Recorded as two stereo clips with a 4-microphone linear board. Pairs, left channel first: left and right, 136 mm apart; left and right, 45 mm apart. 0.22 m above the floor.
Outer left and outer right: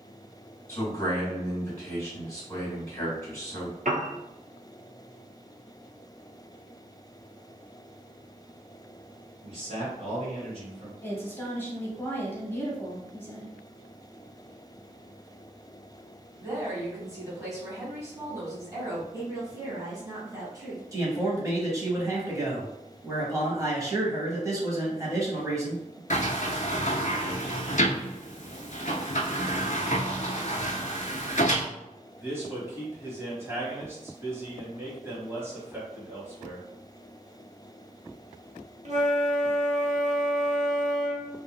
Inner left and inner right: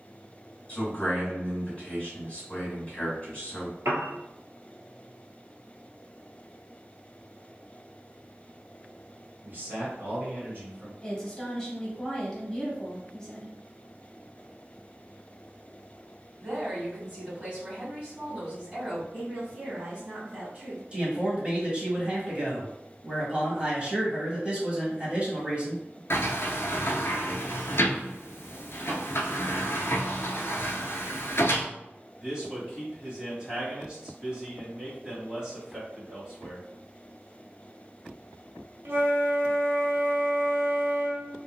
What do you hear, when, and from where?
0.7 s a man speaking: 20° left (ahead or behind), 1.8 m
3.9 s a piano: 80° right, 0.9 m
9.4 s a man speaking: 45° right (ahead or behind), 1.8 m
11.0 s a woman speaking: 15° left (ahead or behind), 1.0 m
16.4 s a woman speaking: 20° right (ahead or behind), 2.0 m
19.1 s a woman speaking: 25° right (ahead or behind), 1.4 m
20.9 s a man speaking: 25° right (ahead or behind), 1.0 m
26.1 s a sliding door: 65° left (ahead or behind), 0.5 m
32.2 s a man speaking: 20° right (ahead or behind), 1.4 m
38.9 s a flute: 60° right (ahead or behind), 0.6 m